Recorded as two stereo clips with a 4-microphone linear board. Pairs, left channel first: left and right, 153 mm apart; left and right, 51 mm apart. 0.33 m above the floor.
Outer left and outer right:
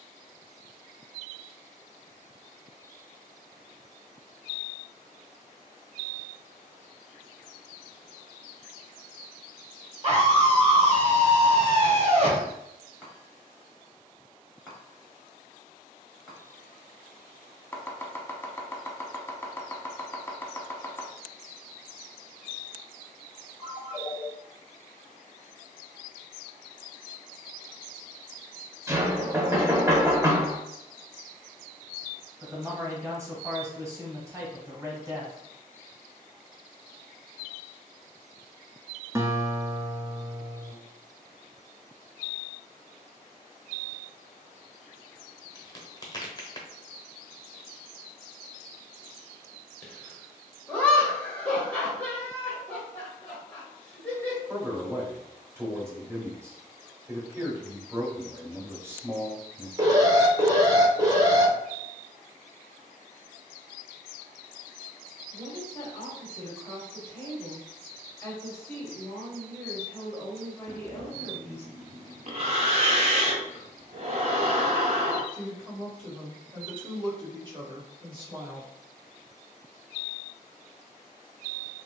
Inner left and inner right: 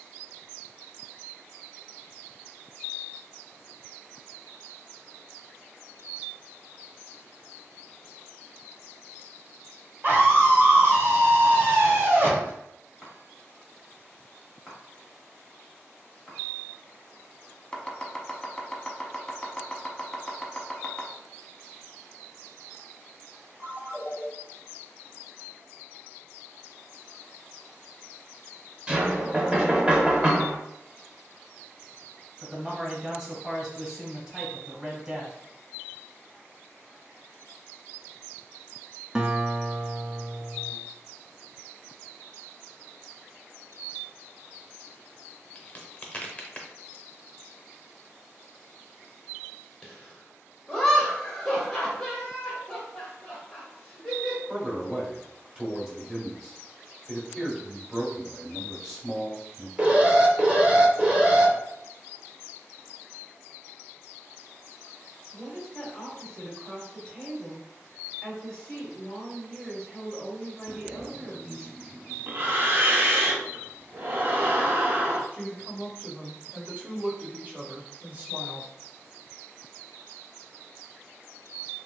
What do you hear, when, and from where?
10.0 s a scream: 40° right (ahead or behind), 1.6 m
13.0 s a chime: centre (ahead or behind), 1.4 m
17.7 s chopping: 15° left (ahead or behind), 0.6 m
23.6 s a ringtone: 40° left (ahead or behind), 1.1 m
28.9 s knocking: 20° right (ahead or behind), 0.7 m
32.4 s a man speaking: 20° right (ahead or behind), 1.6 m
39.1 s a guitar: 20° right (ahead or behind), 0.5 m
45.5 s a crack: 25° left (ahead or behind), 0.7 m
49.8 s laughter: 10° left (ahead or behind), 1.3 m
54.5 s a man speaking: 15° right (ahead or behind), 1.4 m
59.8 s an alarm: 25° right (ahead or behind), 0.8 m
65.3 s a woman speaking: 15° left (ahead or behind), 1.3 m
70.7 s breathing: 45° right (ahead or behind), 0.8 m
75.3 s a woman speaking: 30° right (ahead or behind), 1.7 m